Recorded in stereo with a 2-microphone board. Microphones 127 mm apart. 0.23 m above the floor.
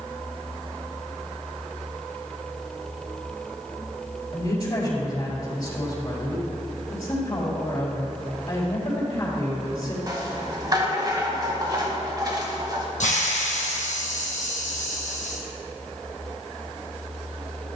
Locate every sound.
4.3 s a woman speaking: 40° left (ahead or behind), 4 m
10.1 s a rattle: 30° right (ahead or behind), 1.8 m
13.0 s a hiss: 75° left (ahead or behind), 1.9 m